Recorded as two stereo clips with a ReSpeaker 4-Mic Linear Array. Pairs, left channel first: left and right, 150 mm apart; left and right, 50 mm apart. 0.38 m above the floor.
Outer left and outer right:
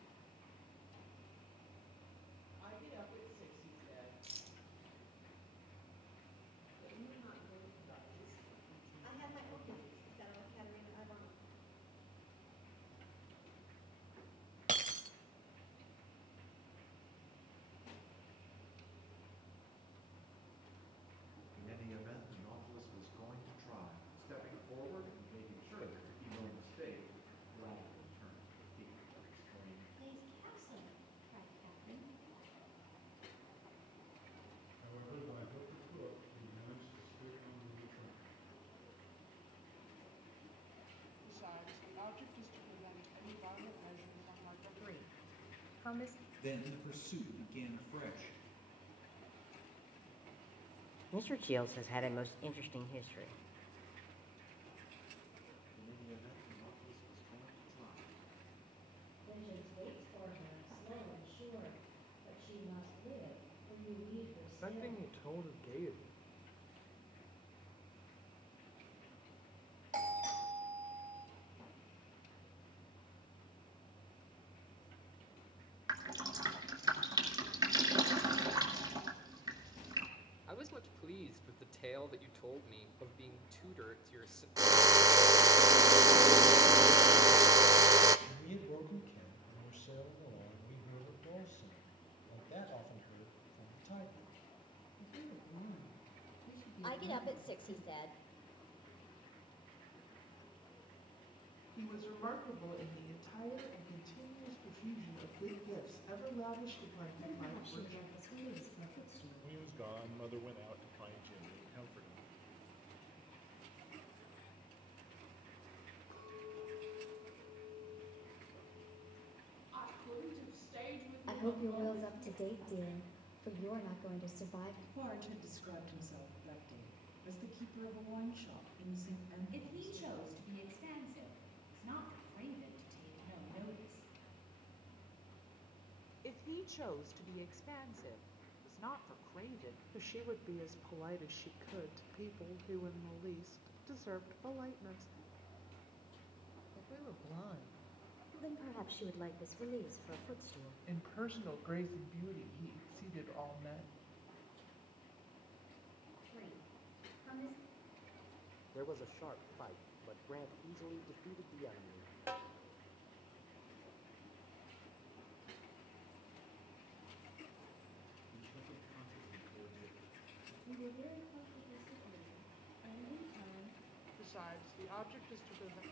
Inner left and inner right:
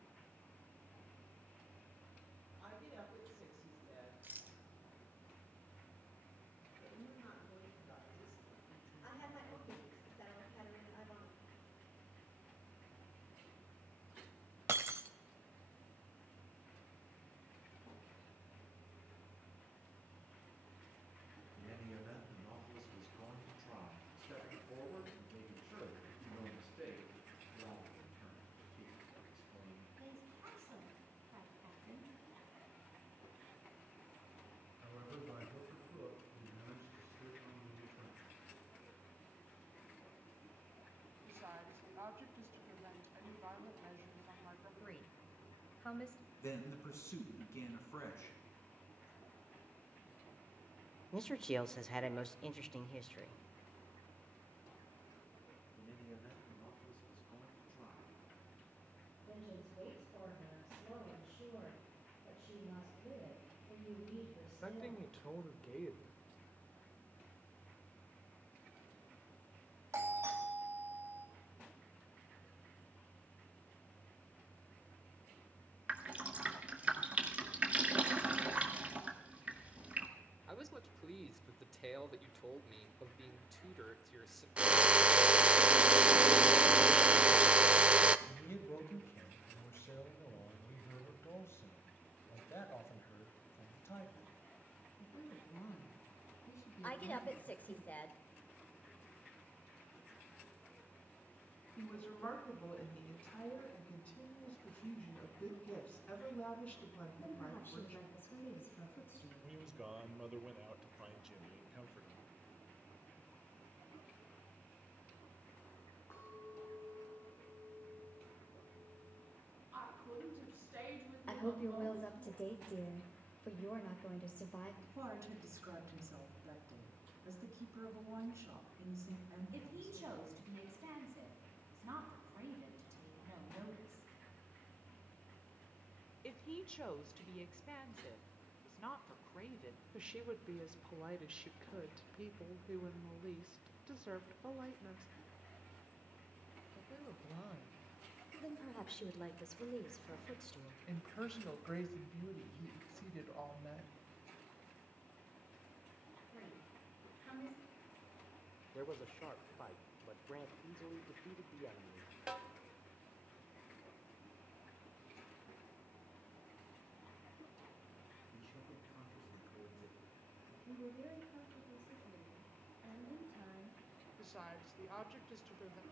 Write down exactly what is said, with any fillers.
I get up at six, he said. But you're not going to die this week. I have my own business that I have in I don't. In any event, the Nautilus was going to try. Stepping forward and making sure that if you made a mistake, Ralph would turn to Peter to explain. It's awesome, Captain. However, by hook or crook, he managed to slip on the return. Besides, the object is to prevent any violent measures on Marker three. How miss? Then the pursuit began afresh. Mister Chills has had a most interesting history. In any event, the Nautilus was going to try. Vengeance waits for her, slow and sure, but she must live when you lead her still. Affecting a tone of gaiety. I was much pleased with the tale that you told me of being tutor to your si- We had broken camp and were sailing along when we heard a dull sound, like that often heard from the typhoon. The thing is wrong. I get up at six, he said. He was remarkable in the entire and continuous profusion of good gifts ever lavished upon his private worship. When he was gone, Mother went out to find Jimmy and comfort him. I couldn't have stayed with I hope your will's up to date, dear, for you're not going to survive. Bard had described himself that day as the keeper of a wine shop in Saint Anthony. If he chose to be expansive, it's not depraving to take no notice. If he chose to be expansive, it was not for Craven. She would be as polite as she could to people who, in the least, deserved politeness. If we were blind, then perhaps she would like this release for a footstool. In personal grace and beauty, he exceeded all men. Three. How miss? There was a sharp fight, but Grant easily defeated the enemy. We shuffled consciously towards it. We were very comfortably situated, and in time. Besides, the object is to prevent.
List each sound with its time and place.
2.6 s a woman speaking: 10° right (ahead or behind), 9.5 m
4.2 s a rattle: 40° right (ahead or behind), 0.9 m
6.8 s a woman speaking: 35° left (ahead or behind), 4 m
9.0 s a woman speaking: 60° left (ahead or behind), 7.5 m
14.7 s breaking glass: 60° right (ahead or behind), 0.8 m
21.6 s a man speaking: 10° right (ahead or behind), 5.5 m
24.2 s a man speaking: 15° right (ahead or behind), 5.5 m
30.0 s a woman speaking: 50° right (ahead or behind), 4 m
34.8 s a man speaking: 70° right (ahead or behind), 5 m
41.2 s a woman speaking: 50° right (ahead or behind), 2 m
44.8 s a woman speaking: 20° left (ahead or behind), 1.6 m
46.4 s a man speaking: 65° left (ahead or behind), 3 m
51.1 s a man speaking: 15° left (ahead or behind), 0.8 m
55.8 s a man speaking: 25° left (ahead or behind), 4.5 m
59.3 s a woman speaking: 10° left (ahead or behind), 9.5 m
64.5 s a man speaking: 15° left (ahead or behind), 1.3 m
69.9 s a doorbell: 60° right (ahead or behind), 3.5 m
75.9 s dripping: 25° right (ahead or behind), 1.8 m
80.5 s a man speaking: 5° left (ahead or behind), 1.0 m
84.6 s a drill: 25° right (ahead or behind), 0.6 m
88.3 s a man speaking: 55° left (ahead or behind), 2.5 m
95.0 s a woman speaking: 70° left (ahead or behind), 4 m
96.8 s a woman speaking: 35° left (ahead or behind), 1.2 m
101.8 s a woman speaking: 25° left (ahead or behind), 5 m
107.2 s a woman speaking: 45° left (ahead or behind), 4 m
109.4 s a man speaking: 10° right (ahead or behind), 1.3 m
116.1 s a clink: 60° left (ahead or behind), 8.5 m
119.7 s a woman speaking: 35° right (ahead or behind), 6.5 m
121.3 s a woman speaking: 30° left (ahead or behind), 1.3 m
124.8 s a woman speaking: 65° right (ahead or behind), 4.5 m
129.5 s a woman speaking: 65° right (ahead or behind), 3 m
136.2 s a woman speaking: 20° left (ahead or behind), 0.8 m
139.9 s a woman speaking: 20° right (ahead or behind), 0.9 m
146.8 s a woman speaking: 5° left (ahead or behind), 1.5 m
148.4 s a woman speaking: 15° left (ahead or behind), 1.2 m
150.9 s a woman speaking: 10° left (ahead or behind), 1.6 m
156.3 s a woman speaking: 20° left (ahead or behind), 7.5 m
158.7 s a man speaking: 20° left (ahead or behind), 1.0 m
162.3 s a snare drum: 15° right (ahead or behind), 1.4 m
168.3 s a man speaking: 5° left (ahead or behind), 5 m
170.7 s a woman speaking: 35° right (ahead or behind), 2.5 m
174.2 s a woman speaking: 10° left (ahead or behind), 1.4 m